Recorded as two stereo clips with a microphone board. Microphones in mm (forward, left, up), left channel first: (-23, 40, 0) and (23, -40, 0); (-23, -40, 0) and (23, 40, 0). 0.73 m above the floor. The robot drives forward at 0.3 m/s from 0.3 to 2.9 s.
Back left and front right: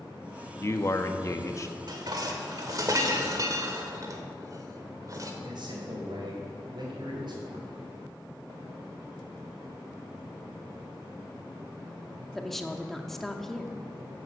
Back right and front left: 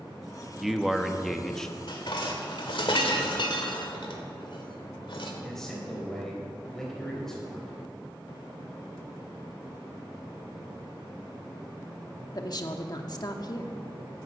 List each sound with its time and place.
0.6 s a man speaking: 145° left, 0.8 m; by 1.8 s 160° left, 1.0 m
1.9 s dishes clattering: 95° right, 1.8 m; by 5.3 s 105° right, 1.9 m
5.4 s a man speaking: 35° right, 4 m
12.3 s a woman speaking: 155° right, 1.1 m